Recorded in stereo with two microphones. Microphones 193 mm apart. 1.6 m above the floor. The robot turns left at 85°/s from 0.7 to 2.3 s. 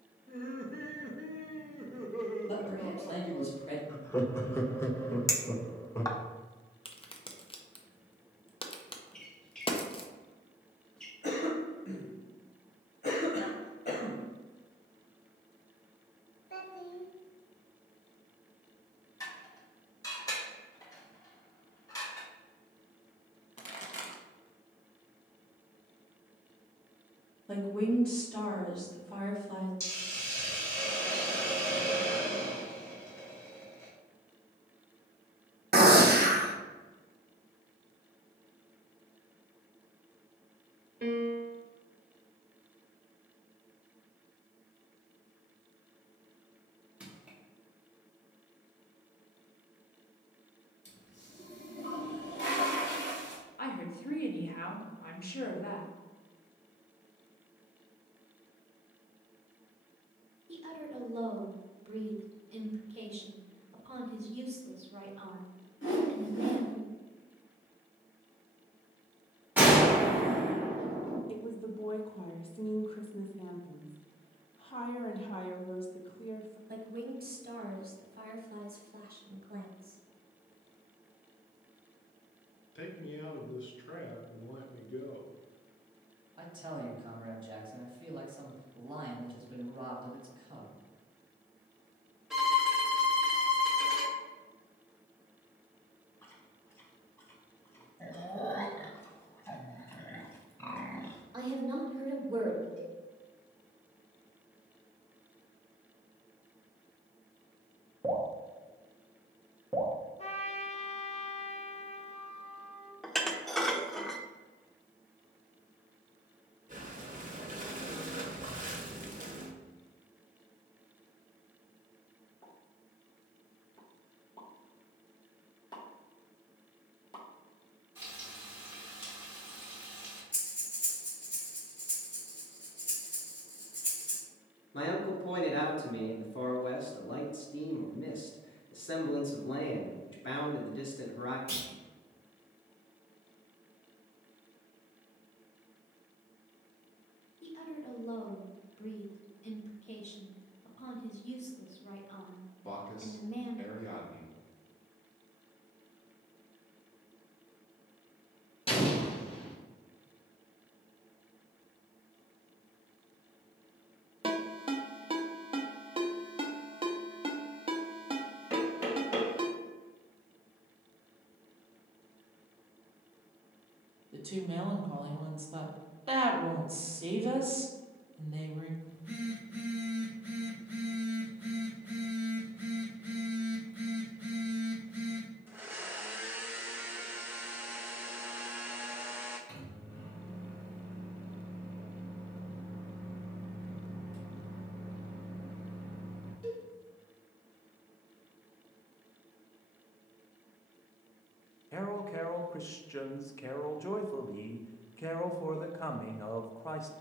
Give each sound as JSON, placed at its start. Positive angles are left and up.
{"t": 0.3, "sound": "laughter", "azimuth_deg": -55, "distance_m": 1.1}
{"t": 2.5, "sound": "a man speaking", "side_deg": 35, "distance_m": 1.4}
{"t": 3.9, "sound": "laughter", "side_deg": 15, "distance_m": 0.6}
{"t": 5.3, "sound": "a clink", "side_deg": 15, "distance_m": 0.5}
{"t": 6.8, "sound": "a crack", "side_deg": 30, "distance_m": 0.6}
{"t": 9.1, "sound": "a squeak", "side_deg": 5, "distance_m": 0.7}
{"t": 11.2, "sound": "a cough", "side_deg": 60, "distance_m": 1.2}
{"t": 16.5, "sound": "a child speaking", "side_deg": 55, "distance_m": 0.9}
{"t": 19.2, "sound": "dishes clattering", "side_deg": 20, "distance_m": 1.0}
{"t": 23.6, "sound": "a pop", "side_deg": 40, "distance_m": 1.0}
{"t": 27.5, "sound": "a woman speaking", "side_deg": 5, "distance_m": 1.5}
{"t": 29.8, "sound": "a hiss", "side_deg": 15, "distance_m": 1.4}
{"t": 35.7, "sound": "a gunshot", "side_deg": -55, "distance_m": 0.7}
{"t": 41.0, "sound": "a piano", "side_deg": -55, "distance_m": 0.6}
{"t": 47.0, "sound": "crushing", "side_deg": -5, "distance_m": 1.2}
{"t": 50.9, "sound": "a toilet flushing", "side_deg": 60, "distance_m": 1.1}
{"t": 53.6, "sound": "a woman speaking", "side_deg": 55, "distance_m": 0.9}
{"t": 60.5, "sound": "a woman speaking", "side_deg": -35, "distance_m": 1.1}
{"t": 65.8, "sound": "a whoosh", "side_deg": 85, "distance_m": 1.2}
{"t": 69.6, "sound": "a gunshot", "side_deg": -10, "distance_m": 1.4}
{"t": 71.3, "sound": "a woman speaking", "side_deg": 30, "distance_m": 0.7}
{"t": 76.7, "sound": "a woman speaking", "side_deg": -50, "distance_m": 1.0}
{"t": 82.8, "sound": "a man speaking", "side_deg": 85, "distance_m": 0.8}
{"t": 86.4, "sound": "a man speaking", "side_deg": -25, "distance_m": 1.5}
{"t": 92.3, "sound": "a violin", "side_deg": 0, "distance_m": 1.6}
{"t": 96.2, "sound": "chewing", "side_deg": 15, "distance_m": 0.7}
{"t": 101.3, "sound": "a woman speaking", "side_deg": -20, "distance_m": 1.2}
{"t": 102.8, "sound": "a cowbell", "side_deg": 70, "distance_m": 2.0}
{"t": 108.0, "sound": "dripping", "side_deg": -30, "distance_m": 0.9}
{"t": 110.2, "sound": "a trumpet", "side_deg": 35, "distance_m": 0.5}
{"t": 113.0, "sound": "dishes clattering", "side_deg": 0, "distance_m": 0.6}
{"t": 116.7, "sound": "breathing", "side_deg": -45, "distance_m": 0.7}
{"t": 122.4, "sound": "a pop", "side_deg": 20, "distance_m": 1.0}
{"t": 128.0, "sound": "frying", "side_deg": -10, "distance_m": 2.0}
{"t": 130.3, "sound": "breathing", "side_deg": 65, "distance_m": 1.6}
{"t": 134.7, "sound": "a man speaking", "side_deg": 80, "distance_m": 0.8}
{"t": 141.5, "sound": "a clunk", "side_deg": 50, "distance_m": 1.5}
{"t": 147.4, "sound": "a woman speaking", "side_deg": 35, "distance_m": 0.9}
{"t": 152.6, "sound": "a man speaking", "side_deg": 40, "distance_m": 1.8}
{"t": 158.7, "sound": "an explosion", "side_deg": 30, "distance_m": 0.8}
{"t": 164.2, "sound": "a ringtone", "side_deg": -30, "distance_m": 0.6}
{"t": 168.5, "sound": "knocking", "side_deg": -15, "distance_m": 2.0}
{"t": 174.1, "sound": "a woman speaking", "side_deg": -30, "distance_m": 0.9}
{"t": 178.8, "sound": "a phone buzzing", "side_deg": -10, "distance_m": 1.1}
{"t": 185.5, "sound": "a blender", "side_deg": -10, "distance_m": 0.6}
{"t": 189.5, "sound": "a microwave", "side_deg": 15, "distance_m": 1.5}
{"t": 196.4, "sound": "a cowbell", "side_deg": -25, "distance_m": 1.5}
{"t": 201.7, "sound": "a man speaking", "side_deg": 15, "distance_m": 0.5}